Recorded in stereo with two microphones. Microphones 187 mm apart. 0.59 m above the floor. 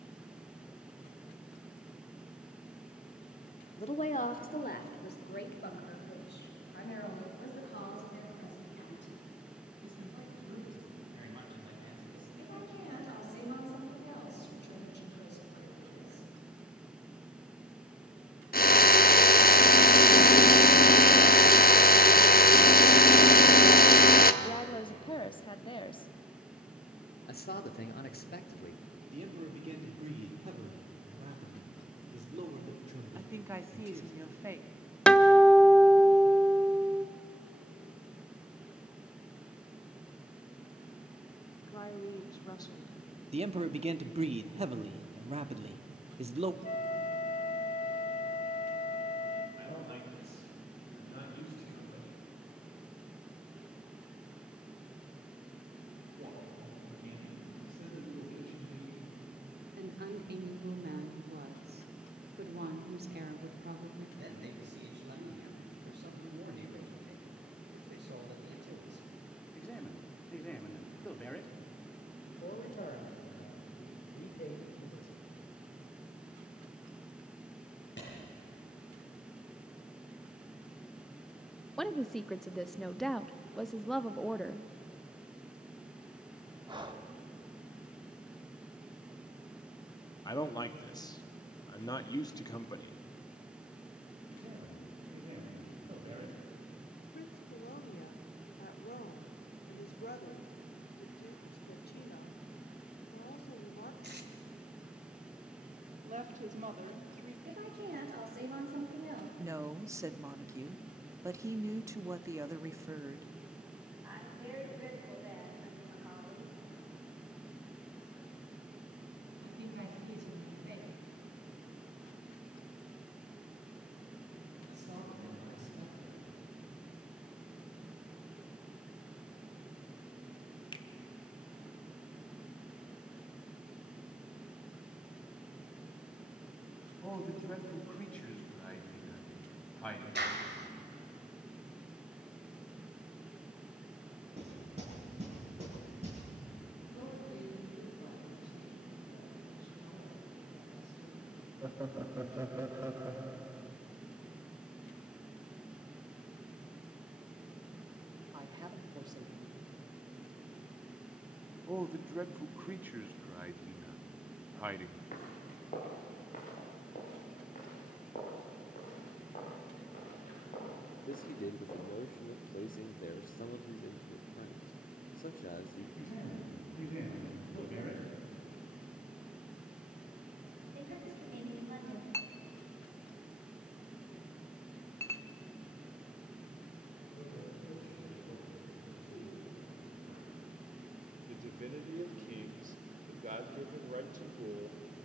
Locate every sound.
3.8 s a woman speaking: 30° left (ahead or behind), 1.1 m; by 9.2 s 75° left (ahead or behind), 5.5 m
9.8 s a man speaking: 25° right (ahead or behind), 5.5 m
12.4 s a woman speaking: 65° left (ahead or behind), 6.5 m
18.5 s a drill: 55° left (ahead or behind), 0.7 m
24.4 s a woman speaking: 25° left (ahead or behind), 0.8 m
27.3 s a man speaking: 60° left (ahead or behind), 1.1 m
29.1 s a man speaking: 35° right (ahead or behind), 1.9 m
33.1 s a woman speaking: 15° right (ahead or behind), 0.8 m
35.1 s a guitar: 5° left (ahead or behind), 0.6 m
41.7 s a woman speaking: 20° left (ahead or behind), 1.2 m
43.3 s a man speaking: 35° right (ahead or behind), 0.9 m
46.6 s a flute: 45° left (ahead or behind), 1.5 m
49.6 s a man speaking: 65° left (ahead or behind), 6.5 m
56.2 s a man speaking: 50° right (ahead or behind), 8.5 m
59.8 s a woman speaking: 60° right (ahead or behind), 1.4 m
64.2 s a man speaking: 65° right (ahead or behind), 2.5 m
69.5 s a man speaking: 5° left (ahead or behind), 1.5 m
72.3 s a man speaking: 50° left (ahead or behind), 2.5 m
78.0 s a clap: 75° left (ahead or behind), 9 m
81.8 s a woman speaking: centre (ahead or behind), 0.6 m
86.7 s breathing: 25° right (ahead or behind), 1.4 m
90.2 s a man speaking: 20° left (ahead or behind), 0.8 m
94.3 s a man speaking: 30° right (ahead or behind), 4 m
97.1 s a woman speaking: 60° left (ahead or behind), 1.5 m
104.0 s tape being pulled: 65° right (ahead or behind), 2 m
106.0 s a woman speaking: 40° right (ahead or behind), 1.5 m
107.5 s a woman speaking: 55° right (ahead or behind), 1.8 m
109.4 s a woman speaking: 15° right (ahead or behind), 0.7 m
114.0 s a woman speaking: 15° right (ahead or behind), 5 m
119.4 s a woman speaking: 70° right (ahead or behind), 5 m
124.7 s a man speaking: 35° right (ahead or behind), 9 m
130.7 s a finger snap: 25° left (ahead or behind), 0.9 m
137.0 s a man speaking: 5° left (ahead or behind), 3.5 m
140.2 s a clap: 65° right (ahead or behind), 2 m
144.4 s knocking: 35° right (ahead or behind), 8 m
146.9 s a woman speaking: 25° left (ahead or behind), 9 m
151.6 s laughter: 15° right (ahead or behind), 1.2 m
158.3 s a man speaking: 20° right (ahead or behind), 1.2 m
161.7 s a man speaking: 10° right (ahead or behind), 0.8 m
165.1 s footsteps: 45° left (ahead or behind), 4.5 m
171.0 s a man speaking: 50° left (ahead or behind), 0.8 m
176.0 s a man speaking: 45° left (ahead or behind), 5 m
180.7 s a woman speaking: 50° right (ahead or behind), 5 m
182.1 s a clink: 15° left (ahead or behind), 0.6 m
187.0 s a man speaking: 65° left (ahead or behind), 9 m
191.3 s a man speaking: 45° right (ahead or behind), 1.7 m